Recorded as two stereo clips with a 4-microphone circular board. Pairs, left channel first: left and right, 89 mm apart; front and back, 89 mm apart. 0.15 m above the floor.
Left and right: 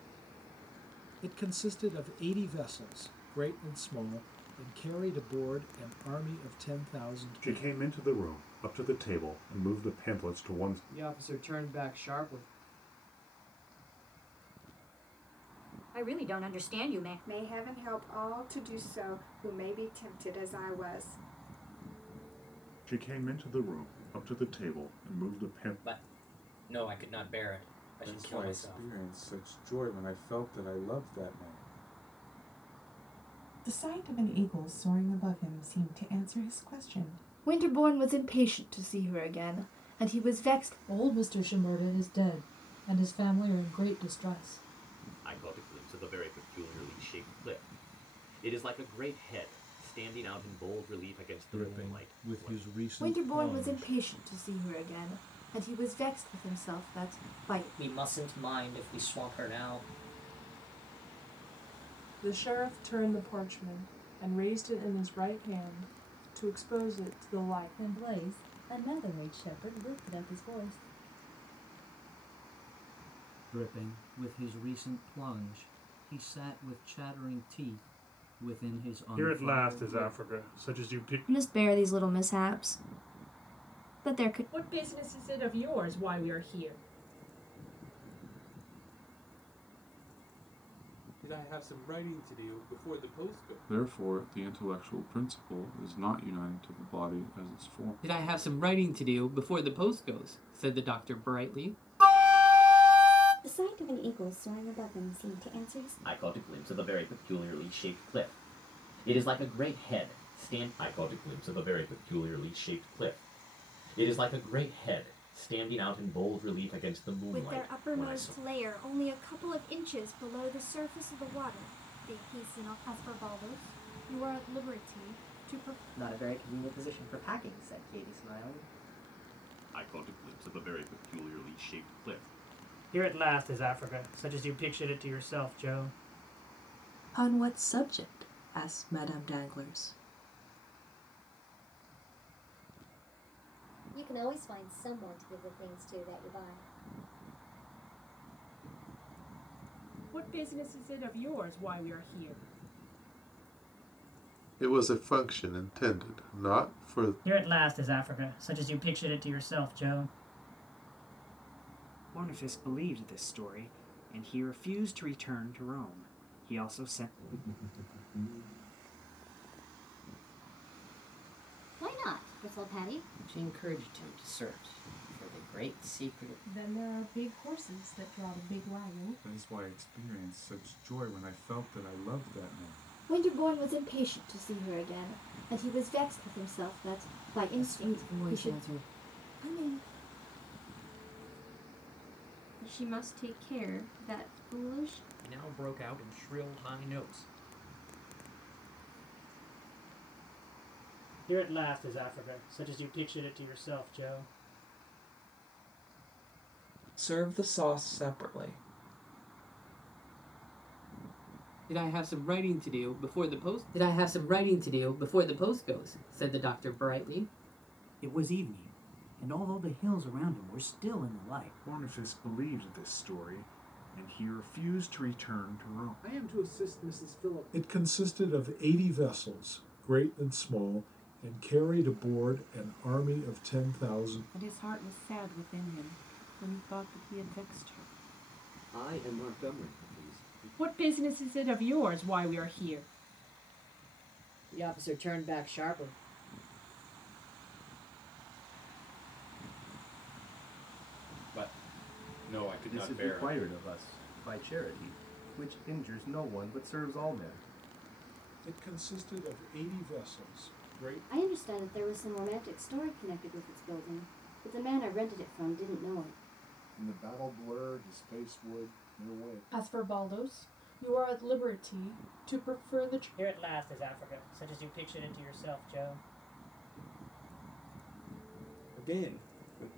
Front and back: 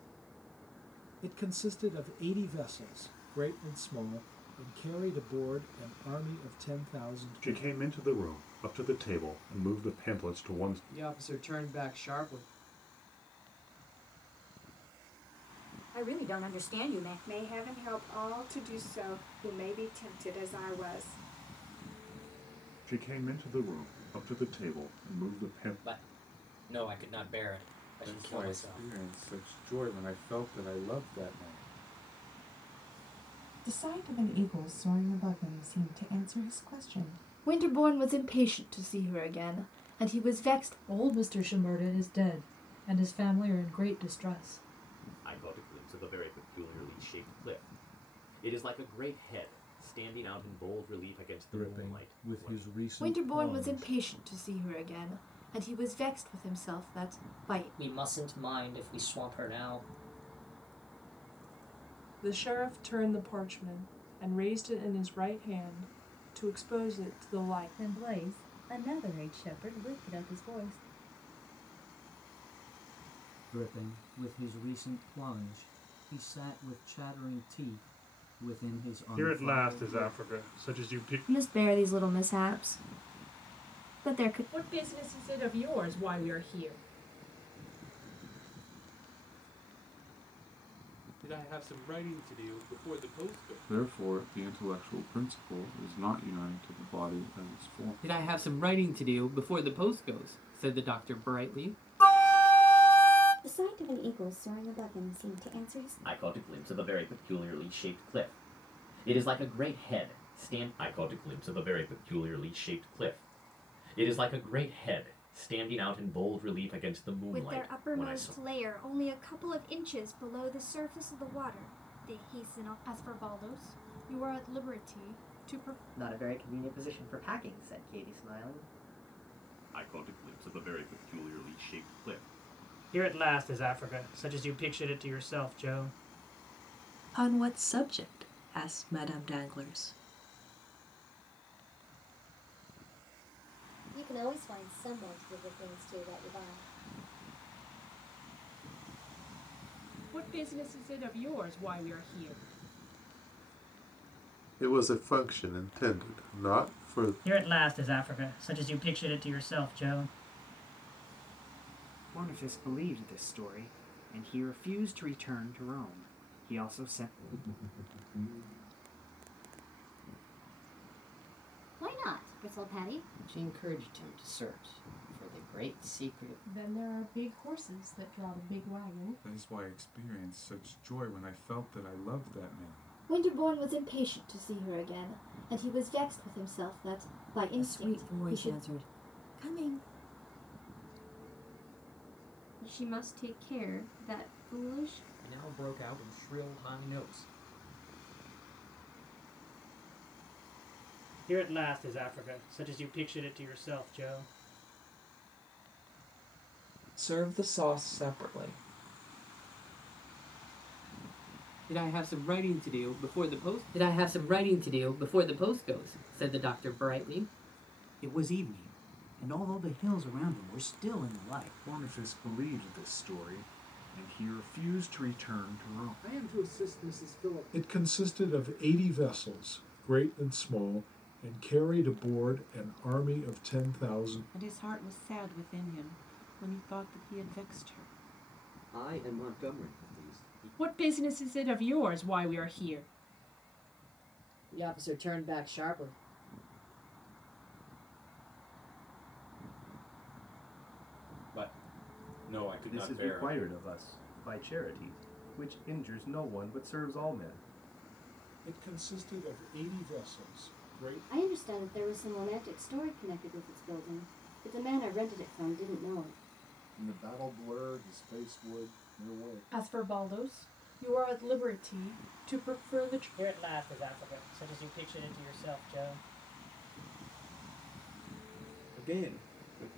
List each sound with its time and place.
1.2 s a man speaking: 175° left, 1.2 m
7.4 s a man speaking: 65° left, 1.2 m
10.9 s a woman speaking: 70° right, 1.3 m
15.9 s a woman speaking: 20° right, 1.4 m
17.3 s a woman speaking: 155° right, 2.0 m
22.9 s a man speaking: 165° left, 1.5 m
25.8 s a man speaking: 155° left, 3 m
28.1 s a man speaking: 115° left, 2 m
33.6 s a woman speaking: 150° left, 3.5 m
37.5 s a woman speaking: 45° left, 1.1 m
40.9 s a woman speaking: 105° left, 2.5 m
45.2 s a man speaking: straight ahead, 1.2 m
51.5 s a man speaking: 20° right, 1.6 m
53.0 s a woman speaking: 90° left, 1.4 m
57.8 s a man speaking: 155° left, 3 m
62.2 s a woman speaking: 90° left, 1.7 m
67.8 s a woman speaking: 100° left, 2.5 m
73.5 s a man speaking: 20° right, 1.9 m
79.2 s a man speaking: 120° right, 1.3 m
81.3 s a woman speaking: 170° right, 1.0 m
84.5 s a woman speaking: 130° right, 2.0 m
91.2 s a man speaking: 75° left, 1.3 m
93.7 s a man speaking: 165° right, 1.0 m
98.0 s a man speaking: 160° right, 1.1 m
102.0 s a flute: 25° right, 0.6 m
103.4 s a woman speaking: 145° left, 3 m
106.0 s a man speaking: 130° left, 1.7 m
110.8 s a man speaking: 95° left, 2 m
117.3 s a woman speaking: 125° right, 1.4 m
122.8 s a woman speaking: 95° right, 1.1 m
126.0 s a man speaking: 120° left, 1.4 m
129.7 s a man speaking: 170° right, 1.1 m
132.9 s a man speaking: 105° right, 1.3 m
137.1 s a woman speaking: 95° left, 1.2 m
143.9 s a woman speaking: 145° left, 3 m
150.1 s a woman speaking: 75° left, 1.1 m
154.6 s a man speaking: 20° left, 1.1 m
157.2 s a man speaking: 75° right, 1.3 m
162.1 s a man speaking: 175° left, 1.2 m
167.2 s laughter: 145° left, 3 m
171.8 s a woman speaking: 145° left, 1.6 m
173.3 s a man speaking: straight behind, 2.5 m
176.4 s a woman speaking: 150° left, 3.5 m
179.2 s a man speaking: 80° right, 1.4 m
183.1 s a woman speaking: 160° left, 3 m
187.6 s a woman speaking: 90° right, 1.4 m
192.6 s a woman speaking: 30° left, 1.1 m
195.2 s a man speaking: 15° right, 1.4 m
201.3 s a man speaking: 100° left, 3 m
207.0 s a woman speaking: 165° left, 2.5 m
211.7 s a man speaking: 35° right, 1.1 m
213.7 s a man speaking: 120° left, 1.6 m
218.0 s a man speaking: 70° right, 1.1 m
221.7 s a man speaking: 140° left, 1.5 m
226.0 s a woman speaking: 160° right, 2 m
227.5 s a man speaking: 70° right, 1.2 m
234.3 s a woman speaking: 60° left, 1.0 m
238.7 s a man speaking: 150° right, 2 m
240.6 s a woman speaking: 95° right, 1.0 m
244.5 s a woman speaking: 155° left, 2.5 m
251.3 s a man speaking: 175° left, 2.5 m
252.7 s a man speaking: 45° left, 1.5 m
258.4 s a man speaking: 170° right, 2 m
261.1 s a woman speaking: 150° right, 2.0 m
266.8 s a man speaking: 165° left, 2.5 m
269.5 s a woman speaking: 105° left, 2.5 m
273.2 s a man speaking: 150° left, 3.5 m
278.8 s a man speaking: 125° left, 2.5 m